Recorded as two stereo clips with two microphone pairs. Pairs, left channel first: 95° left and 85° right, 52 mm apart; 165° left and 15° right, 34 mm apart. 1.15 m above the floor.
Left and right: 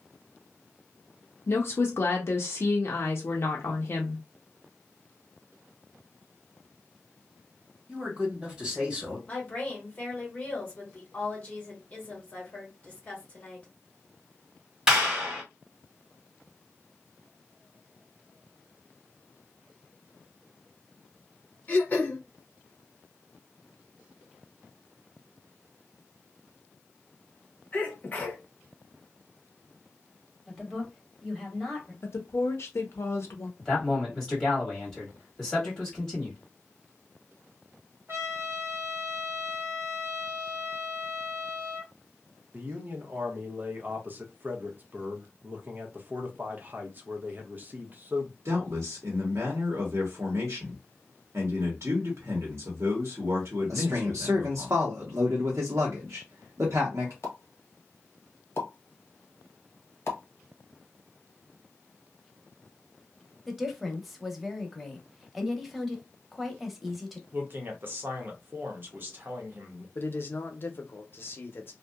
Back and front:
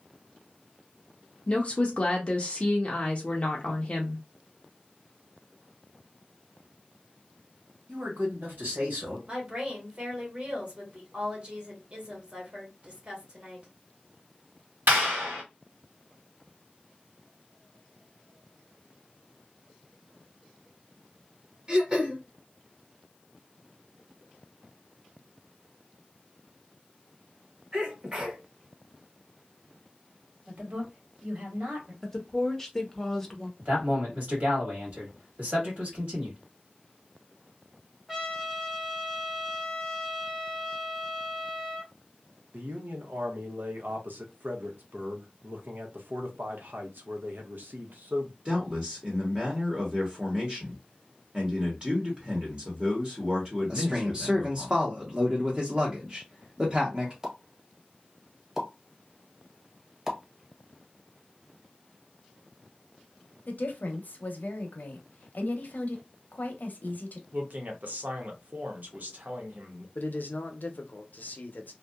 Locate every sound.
1.5 s a woman speaking: 120° left, 0.5 m
7.9 s a man speaking: 10° right, 1.7 m
9.3 s a woman speaking: 40° left, 1.5 m
14.9 s a clap: 5° right, 1.7 m
21.7 s throat clearing: 45° left, 1.0 m
27.7 s a sneeze: 45° left, 1.0 m
30.5 s a woman speaking: 15° left, 1.5 m
32.0 s a woman speaking: 90° left, 0.6 m
33.6 s a man speaking: 15° left, 1.5 m
38.1 s a trumpet: 90° right, 1.1 m
42.5 s a man speaking: 30° right, 0.7 m
48.5 s a man speaking: 75° right, 0.8 m
53.7 s a man speaking: 75° right, 0.7 m
57.2 s a pop: 60° left, 0.9 m
63.5 s a woman speaking: 170° right, 0.7 m
67.3 s a man speaking: 40° right, 0.8 m
70.0 s a man speaking: 140° left, 0.6 m